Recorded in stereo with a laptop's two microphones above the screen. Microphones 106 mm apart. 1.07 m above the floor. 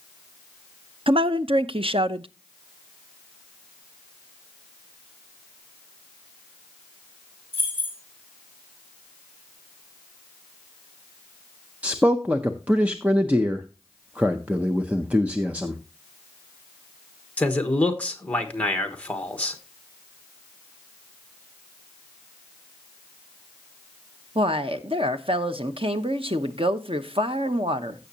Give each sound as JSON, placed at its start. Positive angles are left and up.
{"t": 1.1, "sound": "a woman speaking", "side_deg": -60, "distance_m": 0.6}
{"t": 7.5, "sound": "keys jangling", "side_deg": -20, "distance_m": 2.5}
{"t": 11.8, "sound": "a man speaking", "side_deg": -15, "distance_m": 0.5}
{"t": 17.4, "sound": "a man speaking", "side_deg": 15, "distance_m": 1.2}
{"t": 24.4, "sound": "a woman speaking", "side_deg": -55, "distance_m": 0.9}